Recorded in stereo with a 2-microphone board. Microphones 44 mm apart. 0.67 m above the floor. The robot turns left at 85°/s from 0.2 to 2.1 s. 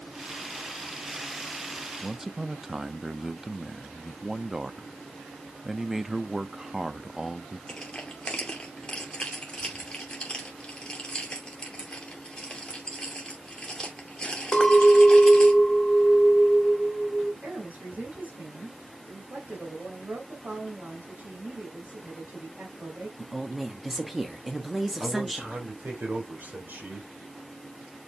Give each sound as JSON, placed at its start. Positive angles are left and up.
{"t": 2.0, "sound": "a man speaking", "side_deg": -10, "distance_m": 0.6}
{"t": 7.7, "sound": "crushing", "side_deg": 20, "distance_m": 2.5}
{"t": 14.5, "sound": "a clink", "side_deg": 15, "distance_m": 1.3}
{"t": 17.4, "sound": "a woman speaking", "side_deg": -45, "distance_m": 2.5}
{"t": 23.2, "sound": "a woman speaking", "side_deg": -10, "distance_m": 1.1}
{"t": 25.0, "sound": "a man speaking", "side_deg": -40, "distance_m": 2.5}